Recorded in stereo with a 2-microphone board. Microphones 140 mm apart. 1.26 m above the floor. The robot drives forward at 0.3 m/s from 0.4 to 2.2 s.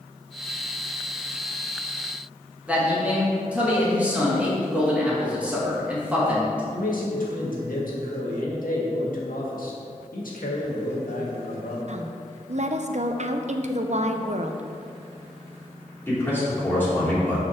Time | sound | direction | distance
2.7 | a man speaking | 10° right (ahead or behind) | 2 m
6.7 | a man speaking | 80° left | 1.5 m
11.9 | a woman speaking | 55° right (ahead or behind) | 0.5 m
16.1 | a man speaking | 15° left (ahead or behind) | 2.5 m